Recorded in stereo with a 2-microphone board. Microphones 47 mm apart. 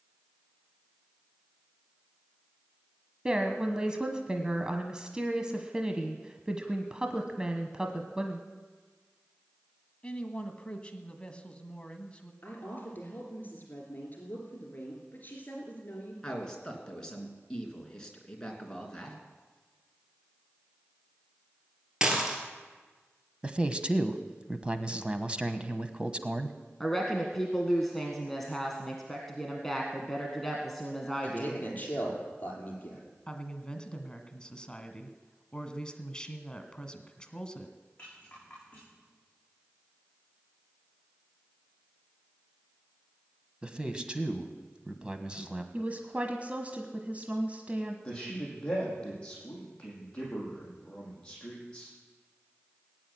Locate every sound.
3.2 s a woman speaking: 20° right (ahead or behind), 1.2 m
10.0 s a man speaking: 20° left (ahead or behind), 1.4 m
12.4 s a woman speaking: 40° left (ahead or behind), 3 m
16.2 s a man speaking: 15° left (ahead or behind), 3 m
22.0 s dishes clattering: 15° right (ahead or behind), 3 m
23.4 s a man speaking: 25° right (ahead or behind), 1.0 m
26.8 s a woman speaking: 5° left (ahead or behind), 1.6 m
31.2 s a man speaking: 30° left (ahead or behind), 5.5 m
33.3 s a woman speaking: 20° left (ahead or behind), 1.5 m
38.0 s a rattle: 25° left (ahead or behind), 10 m
43.6 s a man speaking: 20° right (ahead or behind), 1.5 m
45.7 s a woman speaking: 30° right (ahead or behind), 1.2 m
48.0 s a man speaking: 20° left (ahead or behind), 8 m